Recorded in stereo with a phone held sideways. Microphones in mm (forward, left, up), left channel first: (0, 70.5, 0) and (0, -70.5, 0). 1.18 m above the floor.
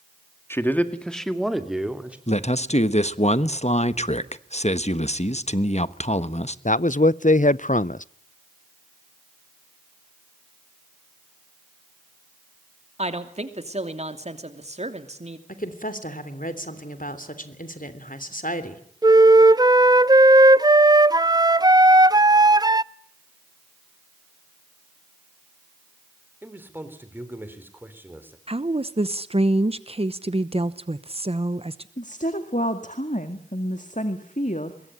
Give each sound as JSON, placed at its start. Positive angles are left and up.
{"t": 0.5, "sound": "a man speaking", "side_deg": 15, "distance_m": 2.0}
{"t": 2.3, "sound": "a man speaking", "side_deg": 50, "distance_m": 1.2}
{"t": 6.7, "sound": "a man speaking", "side_deg": 65, "distance_m": 0.6}
{"t": 13.0, "sound": "a woman speaking", "side_deg": -50, "distance_m": 2.5}
{"t": 15.5, "sound": "a woman speaking", "side_deg": 80, "distance_m": 3.0}
{"t": 19.0, "sound": "a flute", "side_deg": -30, "distance_m": 0.5}
{"t": 26.4, "sound": "a man speaking", "side_deg": -15, "distance_m": 3.5}
{"t": 28.5, "sound": "a woman speaking", "side_deg": -45, "distance_m": 1.0}
{"t": 32.0, "sound": "a woman speaking", "side_deg": 65, "distance_m": 1.9}